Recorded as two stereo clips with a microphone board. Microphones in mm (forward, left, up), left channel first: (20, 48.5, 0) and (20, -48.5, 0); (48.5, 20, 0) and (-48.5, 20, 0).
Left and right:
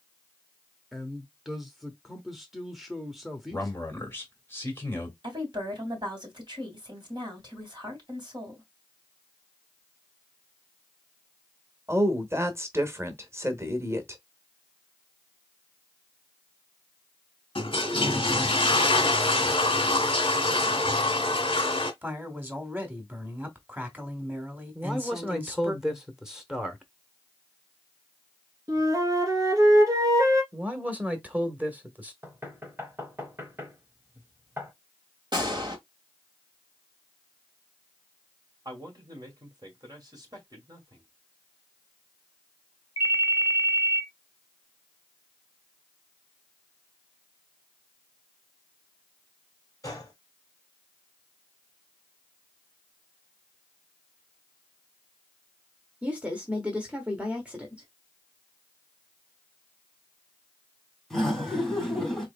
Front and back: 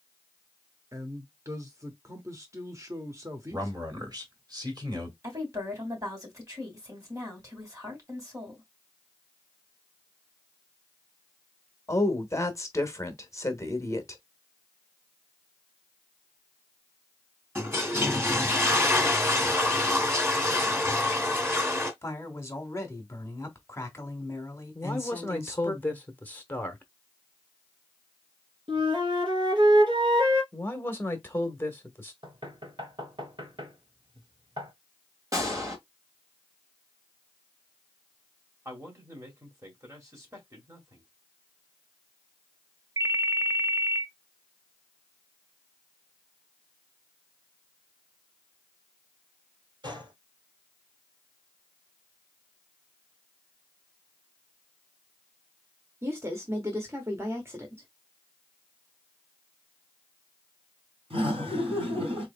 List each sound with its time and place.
0.9 s a man speaking: 175° right, 0.9 m
3.5 s a man speaking: 150° left, 1.9 m
5.2 s a woman speaking: 130° right, 3 m
11.9 s a woman speaking: 40° right, 1.0 m
17.6 s a toilet flushing: 115° left, 1.6 m
22.0 s a man speaking: 35° right, 1.4 m
24.8 s a man speaking: 15° right, 0.8 m
28.7 s a flute: 145° right, 1.9 m
30.5 s a man speaking: 35° right, 1.1 m
32.2 s knocking: 155° right, 1.3 m
35.3 s a gunshot: 130° right, 1.6 m
38.6 s a man speaking: 125° right, 2.5 m
43.0 s a ringtone: 115° left, 0.7 m
49.8 s a gunshot: 140° left, 1.8 m
56.0 s a woman speaking: 155° right, 1.3 m
61.1 s laughter: straight behind, 3 m